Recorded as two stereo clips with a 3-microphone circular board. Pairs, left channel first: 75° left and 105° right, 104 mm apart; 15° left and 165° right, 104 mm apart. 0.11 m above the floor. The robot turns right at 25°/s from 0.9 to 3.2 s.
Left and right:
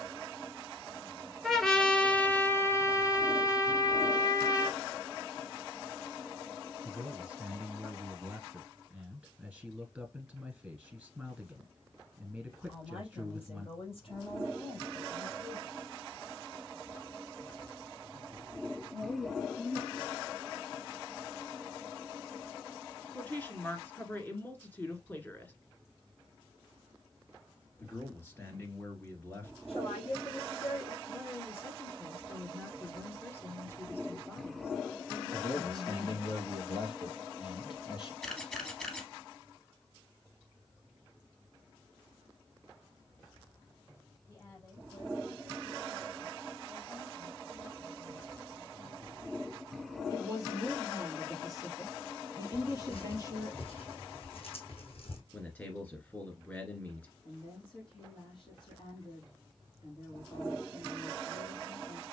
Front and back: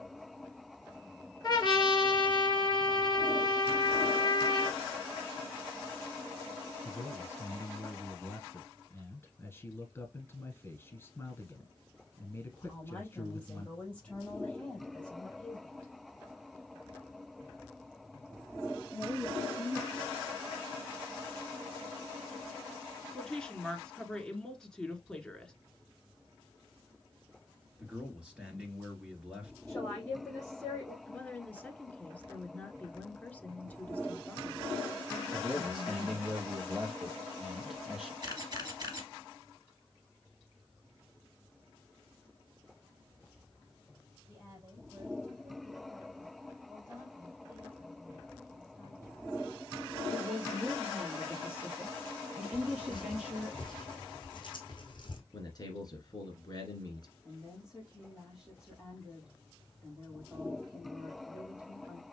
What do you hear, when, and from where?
1.4 s a trumpet: 15° right, 1.2 m; by 4.8 s 30° left, 1.2 m
6.8 s a man speaking: 25° right, 1.2 m
12.7 s a woman speaking: 95° left, 4 m
18.9 s a woman speaking: 85° left, 1.3 m
23.1 s a woman speaking: 85° left, 1.3 m
27.8 s a man speaking: 125° left, 1.9 m
29.7 s a woman speaking: 95° left, 4 m
31.1 s a woman speaking: 70° left, 1.4 m
35.3 s a man speaking: 110° left, 3 m
38.2 s a camera shutter: 155° left, 2.5 m
44.3 s a woman speaking: 130° left, 4.5 m
50.1 s a woman speaking: 120° left, 2.5 m
52.5 s tearing paper: 55° left, 2 m
55.3 s a man speaking: 15° left, 2 m
57.2 s a woman speaking: 110° left, 4.5 m